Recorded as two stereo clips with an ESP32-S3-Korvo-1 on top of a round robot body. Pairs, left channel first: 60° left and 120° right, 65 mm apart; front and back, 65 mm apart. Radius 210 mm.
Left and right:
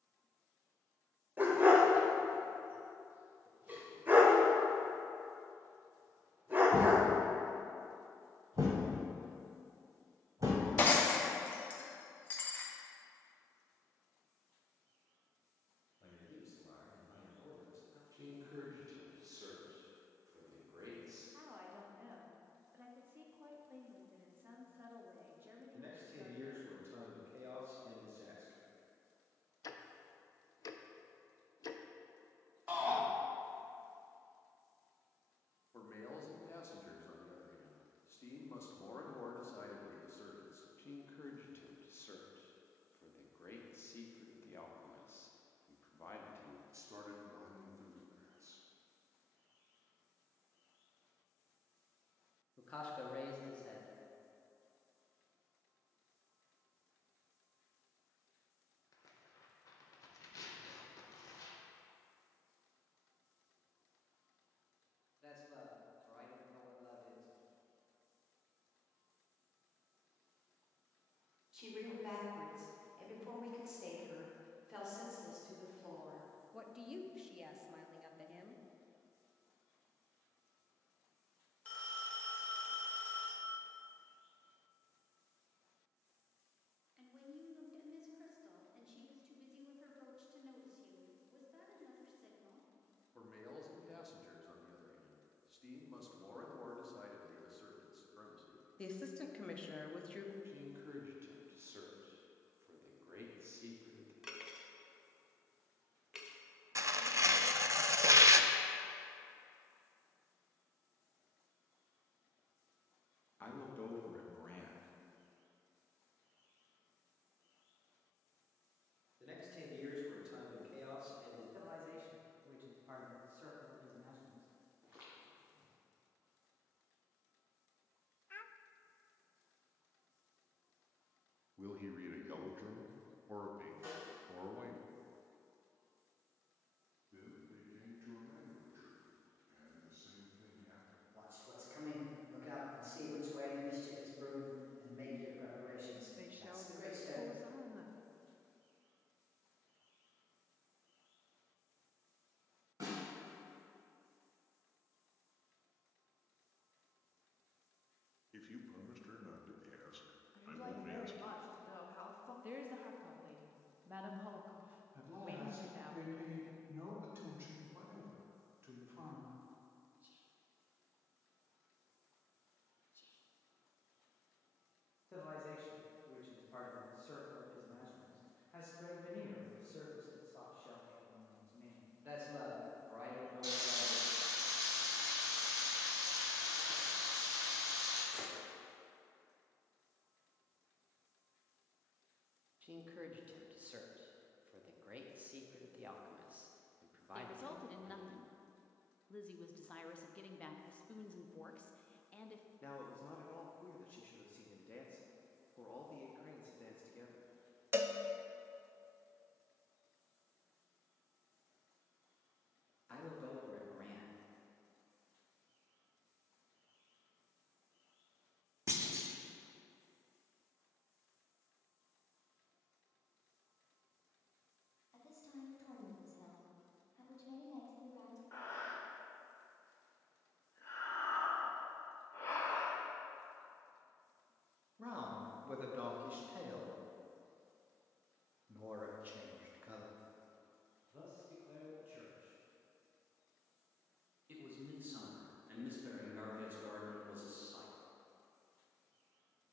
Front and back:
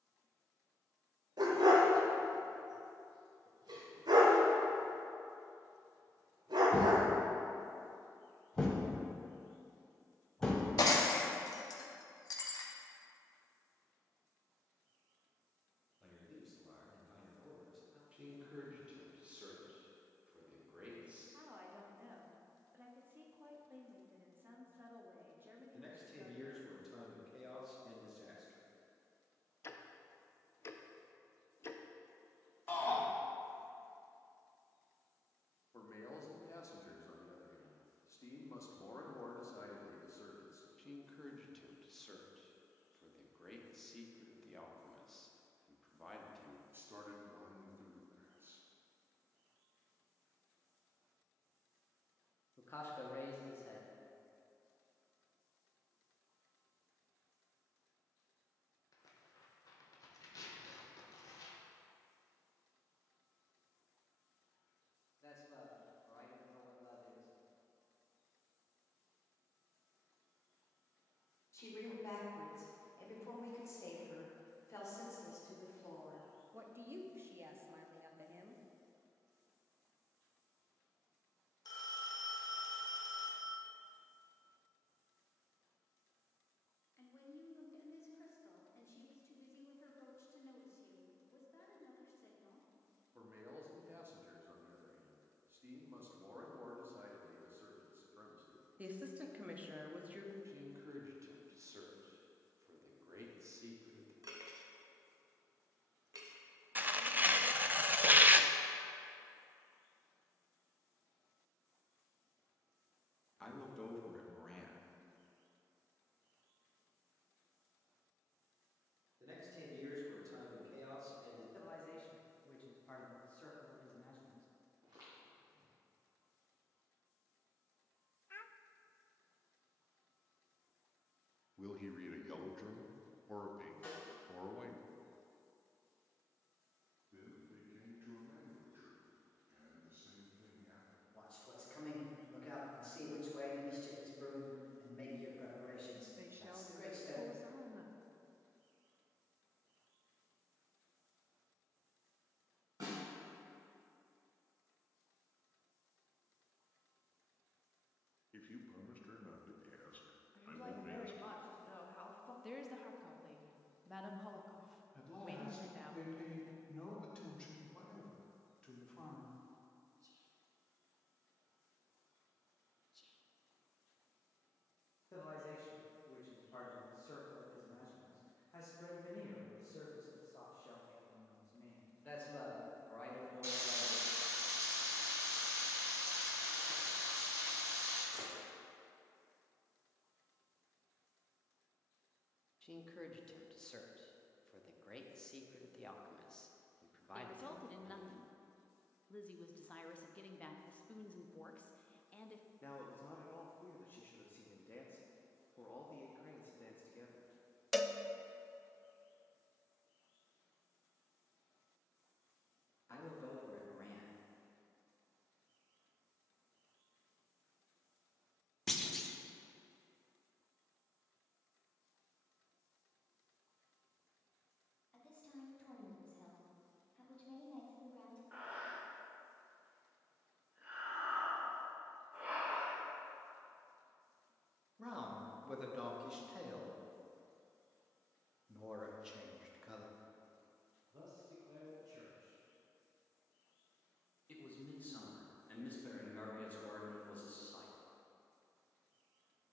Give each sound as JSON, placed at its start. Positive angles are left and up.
{"t": 1.4, "sound": "a dog barking", "azimuth_deg": 180, "distance_m": 0.7}
{"t": 6.7, "sound": "a thud", "azimuth_deg": -80, "distance_m": 1.2}
{"t": 10.8, "sound": "breaking glass", "azimuth_deg": 5, "distance_m": 1.0}
{"t": 16.0, "sound": "a man speaking", "azimuth_deg": 90, "distance_m": 1.6}
{"t": 18.1, "sound": "a man speaking", "azimuth_deg": -110, "distance_m": 1.5}
{"t": 21.3, "sound": "a woman speaking", "azimuth_deg": -150, "distance_m": 1.3}
{"t": 25.7, "sound": "a man speaking", "azimuth_deg": -95, "distance_m": 1.3}
{"t": 29.6, "sound": "ticking", "azimuth_deg": 45, "distance_m": 0.5}
{"t": 32.7, "sound": "a shout", "azimuth_deg": -55, "distance_m": 1.7}
{"t": 35.7, "sound": "a man speaking", "azimuth_deg": 25, "distance_m": 1.2}
{"t": 40.8, "sound": "a man speaking", "azimuth_deg": 80, "distance_m": 1.1}
{"t": 46.7, "sound": "a man speaking", "azimuth_deg": -135, "distance_m": 1.3}
{"t": 52.6, "sound": "a man speaking", "azimuth_deg": 5, "distance_m": 1.1}
{"t": 58.9, "sound": "tearing paper", "azimuth_deg": 25, "distance_m": 0.7}
{"t": 65.2, "sound": "a man speaking", "azimuth_deg": -20, "distance_m": 1.5}
{"t": 71.5, "sound": "a woman speaking", "azimuth_deg": -40, "distance_m": 1.9}
{"t": 76.5, "sound": "a woman speaking", "azimuth_deg": 165, "distance_m": 0.9}
{"t": 81.7, "sound": "a phone ringing", "azimuth_deg": -5, "distance_m": 1.3}
{"t": 87.0, "sound": "a woman speaking", "azimuth_deg": -40, "distance_m": 1.4}
{"t": 93.2, "sound": "a man speaking", "azimuth_deg": 155, "distance_m": 1.4}
{"t": 98.8, "sound": "a woman speaking", "azimuth_deg": 125, "distance_m": 0.9}
{"t": 100.5, "sound": "a man speaking", "azimuth_deg": -160, "distance_m": 1.3}
{"t": 104.2, "sound": "cutlery clinking", "azimuth_deg": 160, "distance_m": 0.8}
{"t": 106.8, "sound": "tearing paper", "azimuth_deg": -125, "distance_m": 0.5}
{"t": 113.4, "sound": "a man speaking", "azimuth_deg": 75, "distance_m": 1.2}
{"t": 119.2, "sound": "a man speaking", "azimuth_deg": 165, "distance_m": 2.5}
{"t": 121.5, "sound": "a man speaking", "azimuth_deg": -70, "distance_m": 1.5}
{"t": 124.8, "sound": "footsteps", "azimuth_deg": 180, "distance_m": 1.8}
{"t": 128.3, "sound": "a child speaking", "azimuth_deg": 25, "distance_m": 0.5}
{"t": 131.6, "sound": "a man speaking", "azimuth_deg": -85, "distance_m": 0.9}
{"t": 133.8, "sound": "a snare drum", "azimuth_deg": -70, "distance_m": 1.6}
{"t": 137.1, "sound": "a man speaking", "azimuth_deg": -145, "distance_m": 1.3}
{"t": 141.1, "sound": "a man speaking", "azimuth_deg": -70, "distance_m": 2.5}
{"t": 146.2, "sound": "a woman speaking", "azimuth_deg": -165, "distance_m": 0.8}
{"t": 152.8, "sound": "a snare drum", "azimuth_deg": -150, "distance_m": 2.5}
{"t": 158.3, "sound": "a man speaking", "azimuth_deg": -30, "distance_m": 1.0}
{"t": 160.3, "sound": "a woman speaking", "azimuth_deg": 50, "distance_m": 1.1}
{"t": 162.4, "sound": "a woman speaking", "azimuth_deg": -95, "distance_m": 1.0}
{"t": 164.9, "sound": "a woman speaking", "azimuth_deg": -75, "distance_m": 1.6}
{"t": 170.0, "sound": "whispering", "azimuth_deg": 180, "distance_m": 1.3}
{"t": 172.9, "sound": "whispering", "azimuth_deg": 85, "distance_m": 0.9}
{"t": 175.1, "sound": "a man speaking", "azimuth_deg": 5, "distance_m": 1.3}
{"t": 182.0, "sound": "a man speaking", "azimuth_deg": -65, "distance_m": 2.0}
{"t": 183.4, "sound": "frying", "azimuth_deg": -135, "distance_m": 1.2}
{"t": 188.1, "sound": "a gunshot", "azimuth_deg": 160, "distance_m": 1.0}
{"t": 192.6, "sound": "a man speaking", "azimuth_deg": -75, "distance_m": 1.0}
{"t": 197.2, "sound": "a woman speaking", "azimuth_deg": 30, "distance_m": 0.8}
{"t": 202.6, "sound": "a man speaking", "azimuth_deg": 20, "distance_m": 0.9}
{"t": 207.7, "sound": "a cowbell", "azimuth_deg": -90, "distance_m": 0.6}
{"t": 212.9, "sound": "a man speaking", "azimuth_deg": -5, "distance_m": 1.9}
{"t": 218.7, "sound": "a clunk", "azimuth_deg": -85, "distance_m": 0.8}
{"t": 224.9, "sound": "a woman speaking", "azimuth_deg": 65, "distance_m": 1.7}
{"t": 228.3, "sound": "breathing", "azimuth_deg": 110, "distance_m": 1.0}
{"t": 234.8, "sound": "a man speaking", "azimuth_deg": -115, "distance_m": 1.3}
{"t": 240.9, "sound": "a man speaking", "azimuth_deg": 180, "distance_m": 1.8}
{"t": 244.3, "sound": "a man speaking", "azimuth_deg": -65, "distance_m": 1.7}